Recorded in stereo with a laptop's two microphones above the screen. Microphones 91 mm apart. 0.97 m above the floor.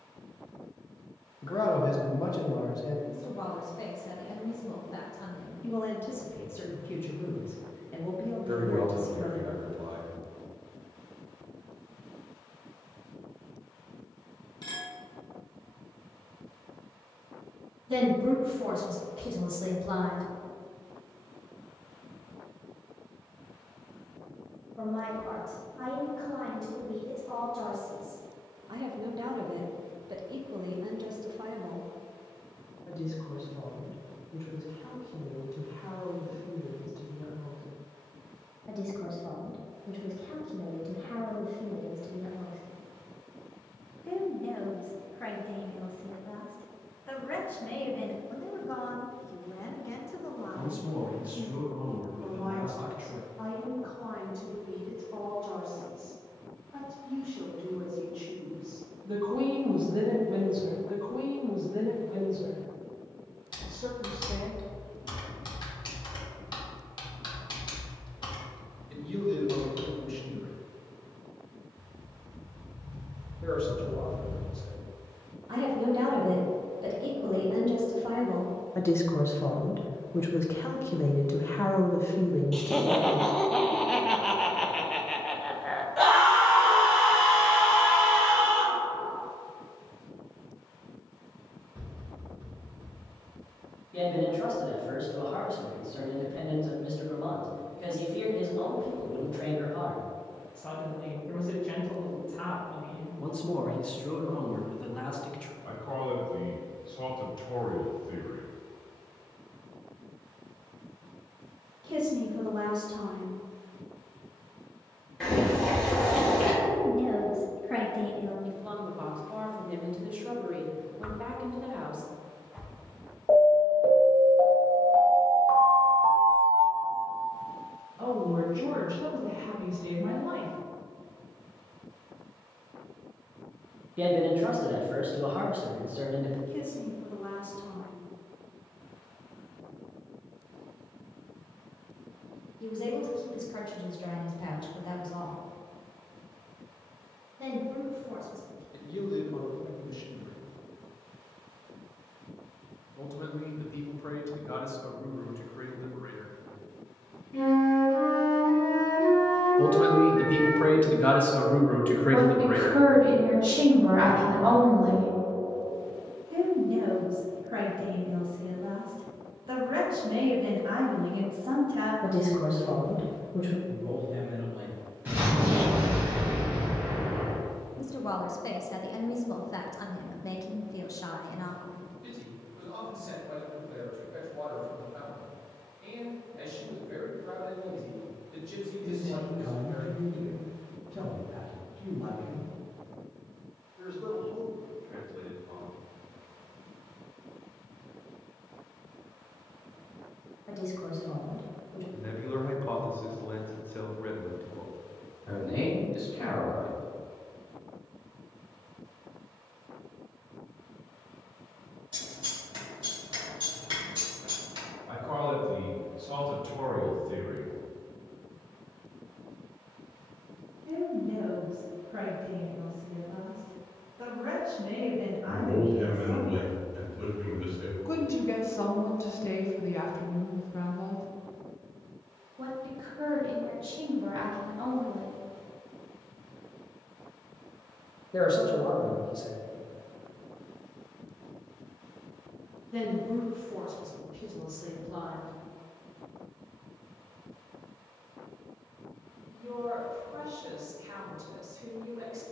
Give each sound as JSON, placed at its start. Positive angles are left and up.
{"t": 1.4, "sound": "a man speaking", "side_deg": 45, "distance_m": 0.8}
{"t": 3.1, "sound": "a woman speaking", "side_deg": 40, "distance_m": 0.6}
{"t": 5.6, "sound": "a man speaking", "side_deg": 25, "distance_m": 1.0}
{"t": 8.5, "sound": "a man speaking", "side_deg": -70, "distance_m": 0.8}
{"t": 14.6, "sound": "a clink", "side_deg": 50, "distance_m": 1.2}
{"t": 17.9, "sound": "a woman speaking", "side_deg": -75, "distance_m": 1.5}
{"t": 24.8, "sound": "a woman speaking", "side_deg": 5, "distance_m": 0.8}
{"t": 28.7, "sound": "a woman speaking", "side_deg": -50, "distance_m": 0.5}
{"t": 32.9, "sound": "a woman speaking", "side_deg": 35, "distance_m": 1.6}
{"t": 38.7, "sound": "a woman speaking", "side_deg": 5, "distance_m": 0.8}
{"t": 44.0, "sound": "a woman speaking", "side_deg": 20, "distance_m": 0.7}
{"t": 48.3, "sound": "a woman speaking", "side_deg": 30, "distance_m": 0.8}
{"t": 50.5, "sound": "a man speaking", "side_deg": -20, "distance_m": 1.5}
{"t": 52.2, "sound": "a woman speaking", "side_deg": -25, "distance_m": 1.8}
{"t": 59.0, "sound": "a woman speaking", "side_deg": -65, "distance_m": 0.8}
{"t": 60.8, "sound": "a woman speaking", "side_deg": -55, "distance_m": 1.7}
{"t": 63.5, "sound": "typing on a keyboard", "side_deg": 60, "distance_m": 0.9}
{"t": 68.9, "sound": "a man speaking", "side_deg": 0, "distance_m": 1.3}
{"t": 71.8, "sound": "a rattle", "side_deg": -65, "distance_m": 1.0}
{"t": 73.4, "sound": "a man speaking", "side_deg": 10, "distance_m": 0.9}
{"t": 75.5, "sound": "a woman speaking", "side_deg": -65, "distance_m": 1.5}
{"t": 78.8, "sound": "a woman speaking", "side_deg": 30, "distance_m": 0.6}
{"t": 82.5, "sound": "laughter", "side_deg": 5, "distance_m": 0.6}
{"t": 86.0, "sound": "a scream", "side_deg": 0, "distance_m": 1.6}
{"t": 91.8, "sound": "tapping", "side_deg": -30, "distance_m": 1.7}
{"t": 93.9, "sound": "a man speaking", "side_deg": 15, "distance_m": 1.6}
{"t": 100.5, "sound": "a woman speaking", "side_deg": 15, "distance_m": 0.5}
{"t": 103.2, "sound": "a man speaking", "side_deg": 15, "distance_m": 0.9}
{"t": 105.6, "sound": "a man speaking", "side_deg": 60, "distance_m": 1.2}
{"t": 111.8, "sound": "a woman speaking", "side_deg": -50, "distance_m": 1.1}
{"t": 115.2, "sound": "boiling", "side_deg": 5, "distance_m": 1.6}
{"t": 116.6, "sound": "a woman speaking", "side_deg": 0, "distance_m": 0.7}
{"t": 118.4, "sound": "a woman speaking", "side_deg": -15, "distance_m": 1.0}
{"t": 121.0, "sound": "a whoosh", "side_deg": -5, "distance_m": 0.5}
{"t": 123.3, "sound": "an alarm", "side_deg": 45, "distance_m": 1.2}
{"t": 128.0, "sound": "a woman speaking", "side_deg": -45, "distance_m": 1.5}
{"t": 134.0, "sound": "a man speaking", "side_deg": -20, "distance_m": 0.6}
{"t": 136.5, "sound": "a woman speaking", "side_deg": 20, "distance_m": 0.6}
{"t": 142.6, "sound": "a woman speaking", "side_deg": 60, "distance_m": 1.2}
{"t": 147.4, "sound": "a woman speaking", "side_deg": -35, "distance_m": 1.6}
{"t": 148.7, "sound": "a man speaking", "side_deg": 50, "distance_m": 0.6}
{"t": 153.0, "sound": "a man speaking", "side_deg": 30, "distance_m": 0.6}
{"t": 157.3, "sound": "a flute", "side_deg": 40, "distance_m": 1.8}
{"t": 159.6, "sound": "a man speaking", "side_deg": 20, "distance_m": 0.9}
{"t": 162.1, "sound": "a woman speaking", "side_deg": -50, "distance_m": 1.3}
{"t": 166.3, "sound": "a woman speaking", "side_deg": -65, "distance_m": 1.3}
{"t": 172.0, "sound": "a woman speaking", "side_deg": 35, "distance_m": 0.8}
{"t": 173.7, "sound": "a man speaking", "side_deg": -25, "distance_m": 2.0}
{"t": 175.1, "sound": "an explosion", "side_deg": -20, "distance_m": 1.6}
{"t": 177.8, "sound": "a woman speaking", "side_deg": 40, "distance_m": 0.5}
{"t": 182.0, "sound": "a man speaking", "side_deg": -10, "distance_m": 1.9}
{"t": 188.8, "sound": "a man speaking", "side_deg": 0, "distance_m": 1.0}
{"t": 193.8, "sound": "a man speaking", "side_deg": 0, "distance_m": 1.7}
{"t": 200.5, "sound": "a woman speaking", "side_deg": 35, "distance_m": 1.1}
{"t": 201.9, "sound": "a man speaking", "side_deg": 20, "distance_m": 0.5}
{"t": 205.3, "sound": "a man speaking", "side_deg": 40, "distance_m": 2.0}
{"t": 211.9, "sound": "scissors", "side_deg": -70, "distance_m": 1.8}
{"t": 214.9, "sound": "a man speaking", "side_deg": -85, "distance_m": 1.8}
{"t": 220.7, "sound": "a woman speaking", "side_deg": -55, "distance_m": 1.2}
{"t": 225.3, "sound": "a man speaking", "side_deg": -5, "distance_m": 1.6}
{"t": 227.8, "sound": "a woman speaking", "side_deg": 30, "distance_m": 0.6}
{"t": 232.4, "sound": "a woman speaking", "side_deg": -85, "distance_m": 1.5}
{"t": 238.1, "sound": "a man speaking", "side_deg": 55, "distance_m": 0.9}
{"t": 242.7, "sound": "a woman speaking", "side_deg": -15, "distance_m": 1.4}
{"t": 249.3, "sound": "a woman speaking", "side_deg": -40, "distance_m": 1.0}